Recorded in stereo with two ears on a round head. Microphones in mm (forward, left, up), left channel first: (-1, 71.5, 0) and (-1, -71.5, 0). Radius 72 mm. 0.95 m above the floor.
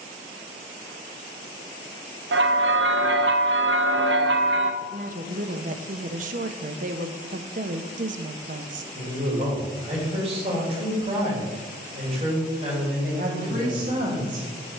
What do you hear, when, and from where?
2.3 s a bell: 75° right (ahead or behind), 0.5 m
4.8 s a woman speaking: 50° right (ahead or behind), 0.7 m
8.9 s a man speaking: 40° right (ahead or behind), 3 m
13.0 s a woman speaking: 50° right (ahead or behind), 3.5 m